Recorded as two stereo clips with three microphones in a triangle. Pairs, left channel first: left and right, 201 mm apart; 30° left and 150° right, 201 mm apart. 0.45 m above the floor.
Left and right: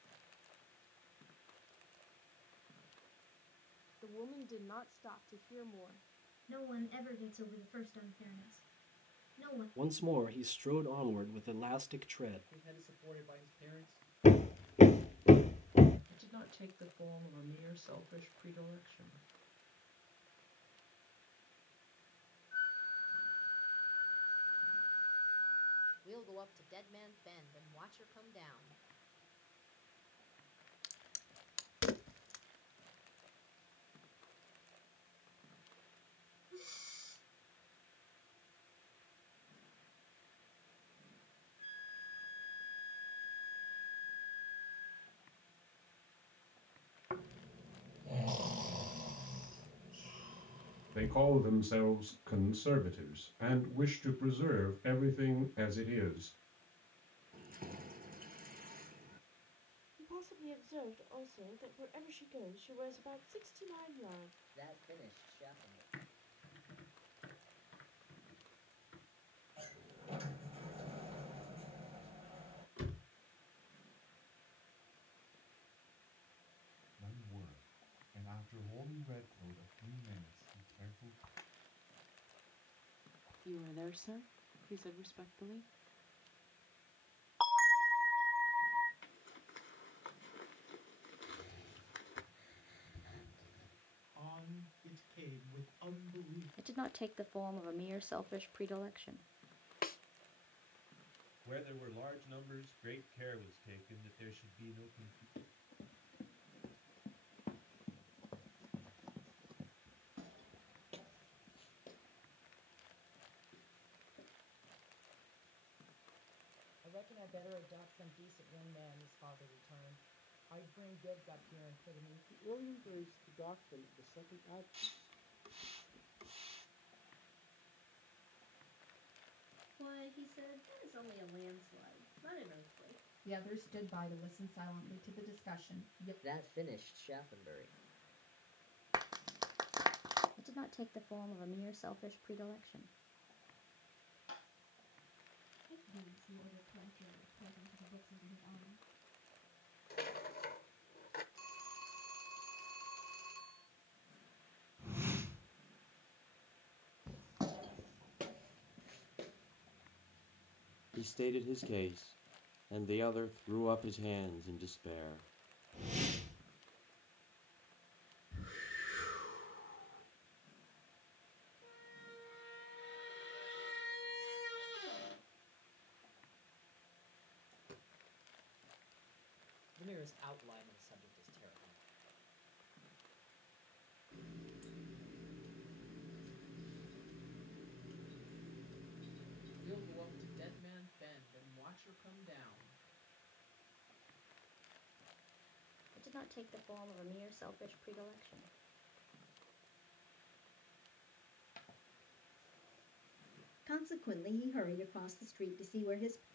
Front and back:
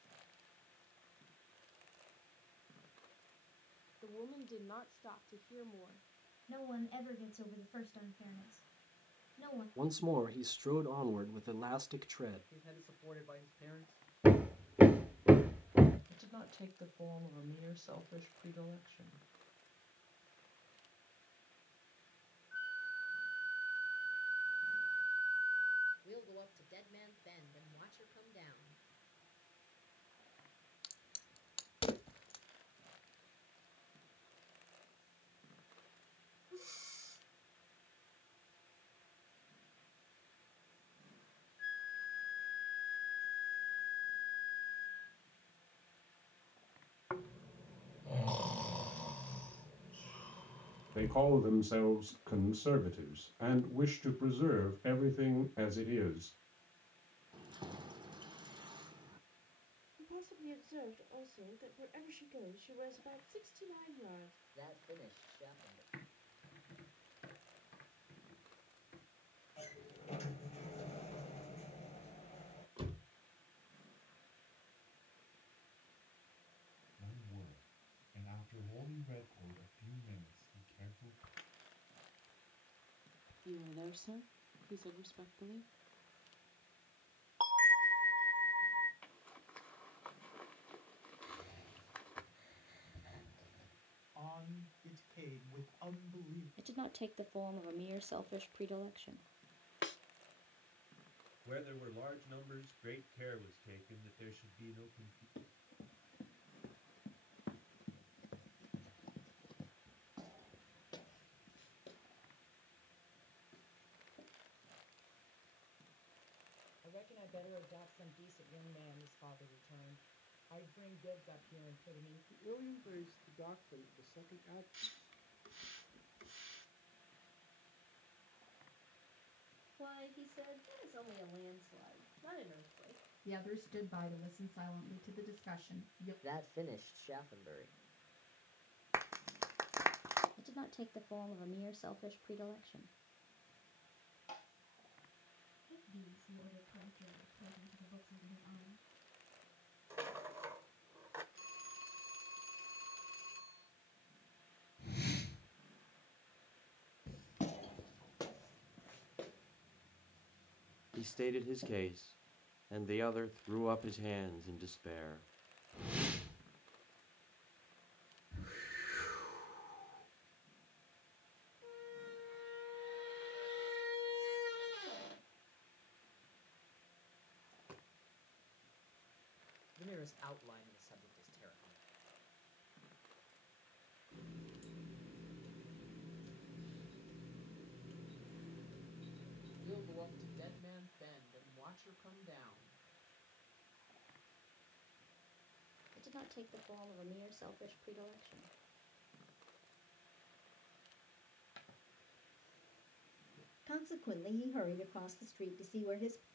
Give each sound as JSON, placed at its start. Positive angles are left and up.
{"t": 4.0, "sound": "a woman speaking", "azimuth_deg": 50, "distance_m": 0.8}
{"t": 6.5, "sound": "a woman speaking", "azimuth_deg": 90, "distance_m": 2.5}
{"t": 9.8, "sound": "a man speaking", "azimuth_deg": -90, "distance_m": 0.8}
{"t": 12.5, "sound": "a man speaking", "azimuth_deg": -50, "distance_m": 2.0}
{"t": 14.2, "sound": "hammering", "azimuth_deg": 130, "distance_m": 0.7}
{"t": 16.1, "sound": "a woman speaking", "azimuth_deg": -80, "distance_m": 3.0}
{"t": 22.5, "sound": "a flute", "azimuth_deg": -70, "distance_m": 3.5}
{"t": 26.0, "sound": "a woman speaking", "azimuth_deg": 0, "distance_m": 1.5}
{"t": 30.8, "sound": "a crack", "azimuth_deg": 90, "distance_m": 0.7}
{"t": 36.5, "sound": "breathing", "azimuth_deg": -75, "distance_m": 3.0}
{"t": 41.6, "sound": "a flute", "azimuth_deg": 30, "distance_m": 1.0}
{"t": 47.1, "sound": "snoring", "azimuth_deg": -50, "distance_m": 1.7}
{"t": 51.0, "sound": "a man speaking", "azimuth_deg": -75, "distance_m": 3.0}
{"t": 57.3, "sound": "keys jangling", "azimuth_deg": -90, "distance_m": 0.7}
{"t": 60.0, "sound": "a woman speaking", "azimuth_deg": -130, "distance_m": 1.4}
{"t": 64.5, "sound": "a man speaking", "azimuth_deg": -85, "distance_m": 2.0}
{"t": 65.9, "sound": "typing on a keyboard", "azimuth_deg": 70, "distance_m": 3.0}
{"t": 69.6, "sound": "a sliding door", "azimuth_deg": -30, "distance_m": 1.5}
{"t": 72.8, "sound": "a door slam", "azimuth_deg": -80, "distance_m": 4.0}
{"t": 77.0, "sound": "a man speaking", "azimuth_deg": -15, "distance_m": 2.5}
{"t": 81.2, "sound": "a crack", "azimuth_deg": 15, "distance_m": 0.8}
{"t": 83.5, "sound": "a woman speaking", "azimuth_deg": -165, "distance_m": 0.9}
{"t": 87.4, "sound": "a bell", "azimuth_deg": 180, "distance_m": 0.7}
{"t": 89.0, "sound": "a zipper", "azimuth_deg": 115, "distance_m": 0.7}
{"t": 91.2, "sound": "whispering", "azimuth_deg": 65, "distance_m": 2.5}
{"t": 94.2, "sound": "a man speaking", "azimuth_deg": -75, "distance_m": 3.5}
{"t": 96.6, "sound": "a woman speaking", "azimuth_deg": -170, "distance_m": 0.8}
{"t": 99.8, "sound": "a snare drum", "azimuth_deg": 50, "distance_m": 0.6}
{"t": 101.5, "sound": "a man speaking", "azimuth_deg": -120, "distance_m": 2.5}
{"t": 105.3, "sound": "running footsteps", "azimuth_deg": 55, "distance_m": 2.5}
{"t": 109.9, "sound": "footsteps", "azimuth_deg": -85, "distance_m": 1.6}
{"t": 116.8, "sound": "a woman speaking", "azimuth_deg": -25, "distance_m": 1.6}
{"t": 122.3, "sound": "a man speaking", "azimuth_deg": 40, "distance_m": 1.1}
{"t": 124.7, "sound": "a splash", "azimuth_deg": -155, "distance_m": 0.7}
{"t": 129.8, "sound": "a woman speaking", "azimuth_deg": -85, "distance_m": 3.0}
{"t": 133.2, "sound": "a woman speaking", "azimuth_deg": 45, "distance_m": 3.0}
{"t": 136.2, "sound": "a man speaking", "azimuth_deg": -75, "distance_m": 1.1}
{"t": 138.9, "sound": "a clap", "azimuth_deg": -105, "distance_m": 0.6}
{"t": 140.4, "sound": "a woman speaking", "azimuth_deg": 45, "distance_m": 0.7}
{"t": 144.3, "sound": "tapping", "azimuth_deg": 85, "distance_m": 3.0}
{"t": 145.7, "sound": "a woman speaking", "azimuth_deg": 35, "distance_m": 3.5}
{"t": 149.9, "sound": "a rattle", "azimuth_deg": 135, "distance_m": 0.8}
{"t": 151.3, "sound": "a phone ringing", "azimuth_deg": 20, "distance_m": 2.5}
{"t": 154.8, "sound": "a whoosh", "azimuth_deg": -10, "distance_m": 0.9}
{"t": 157.1, "sound": "footsteps", "azimuth_deg": -5, "distance_m": 0.7}
{"t": 161.0, "sound": "a man speaking", "azimuth_deg": 110, "distance_m": 0.8}
{"t": 165.7, "sound": "a whoosh", "azimuth_deg": -70, "distance_m": 1.3}
{"t": 168.3, "sound": "a whoosh", "azimuth_deg": 65, "distance_m": 3.5}
{"t": 171.6, "sound": "a squeak", "azimuth_deg": 60, "distance_m": 2.5}
{"t": 177.5, "sound": "a dropped coin", "azimuth_deg": -65, "distance_m": 1.9}
{"t": 179.8, "sound": "a man speaking", "azimuth_deg": -40, "distance_m": 1.9}
{"t": 184.1, "sound": "a running tap", "azimuth_deg": -90, "distance_m": 3.0}
{"t": 189.6, "sound": "a woman speaking", "azimuth_deg": -80, "distance_m": 2.5}
{"t": 195.9, "sound": "a woman speaking", "azimuth_deg": 165, "distance_m": 1.2}
{"t": 201.6, "sound": "footsteps", "azimuth_deg": 45, "distance_m": 1.5}
{"t": 203.7, "sound": "a woman speaking", "azimuth_deg": 75, "distance_m": 1.2}